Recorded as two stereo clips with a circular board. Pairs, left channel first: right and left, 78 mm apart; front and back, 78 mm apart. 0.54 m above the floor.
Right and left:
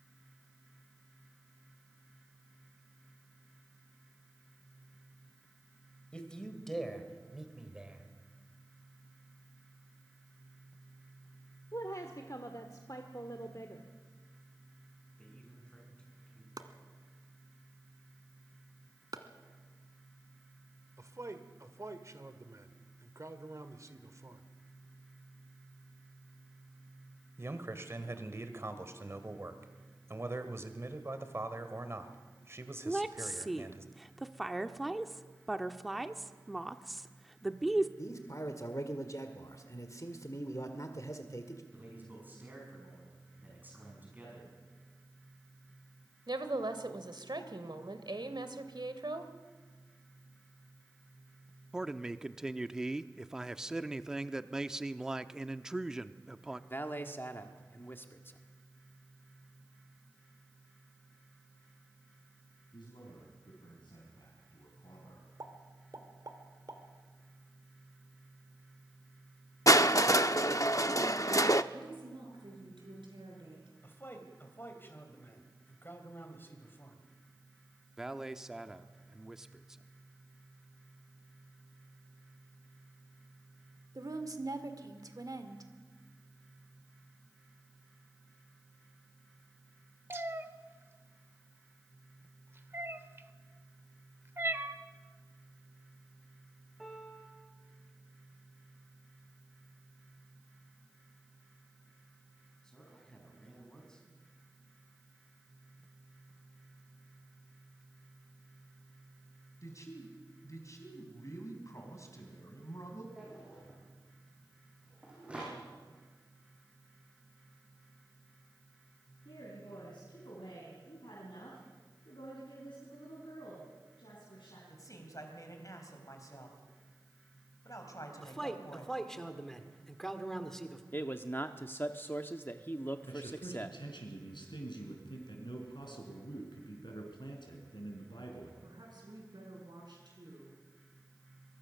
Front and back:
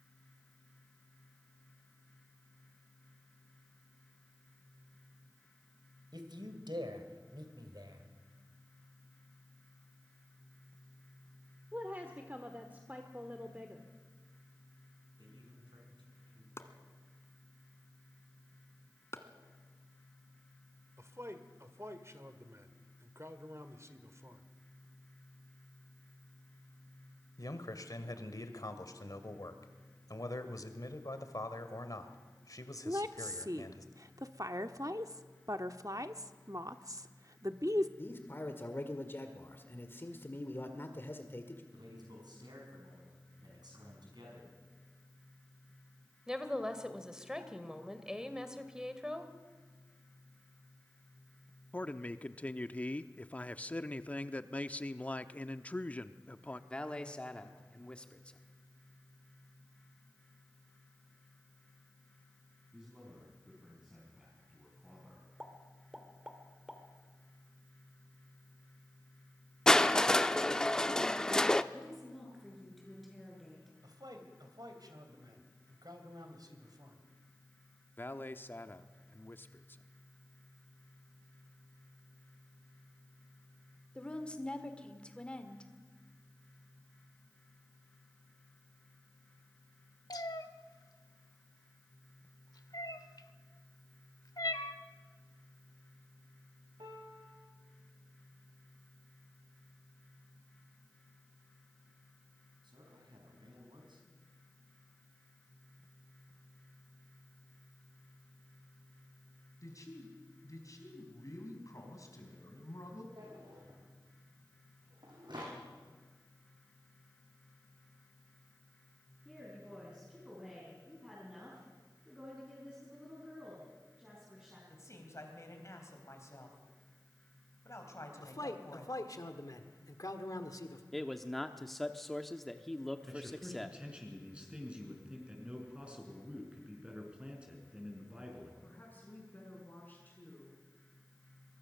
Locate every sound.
6.1 s a man speaking: 165° right, 3 m; by 8.1 s 160° left, 2.5 m
11.7 s a woman speaking: 115° right, 1.3 m
15.2 s a man speaking: 165° right, 7 m
16.6 s chopping: 55° left, 1.5 m
21.0 s a man speaking: 130° left, 1.7 m
27.4 s a man speaking: 35° left, 1.9 m
32.9 s a woman speaking: straight behind, 1.0 m
38.0 s a man speaking: 55° right, 1.7 m
41.7 s a man speaking: 155° left, 6 m
46.3 s a woman speaking: 100° left, 1.8 m
51.7 s a man speaking: 20° left, 0.6 m
56.7 s a man speaking: 65° right, 1.5 m
62.7 s a man speaking: 100° right, 5 m
65.4 s a pop: 105° left, 2.5 m
69.7 s crushing: 75° right, 0.6 m
71.7 s a woman speaking: 90° left, 6.5 m
73.8 s a man speaking: 150° right, 3 m
78.0 s a man speaking: 15° left, 0.9 m
84.0 s a woman speaking: 75° left, 1.8 m
90.1 s a cat meowing: 30° left, 0.9 m
96.8 s a piano: straight behind, 6.5 m
102.6 s a man speaking: 170° right, 5.5 m
109.6 s a man speaking: 45° right, 4.5 m
113.2 s a drawer: 165° left, 9 m
119.2 s a woman speaking: 105° right, 5.5 m
124.7 s a man speaking: 50° right, 4 m
128.2 s a man speaking: 10° right, 1.7 m
130.9 s a man speaking: 85° right, 0.8 m
133.1 s a man speaking: 105° right, 5.5 m
138.6 s a woman speaking: 65° left, 7.5 m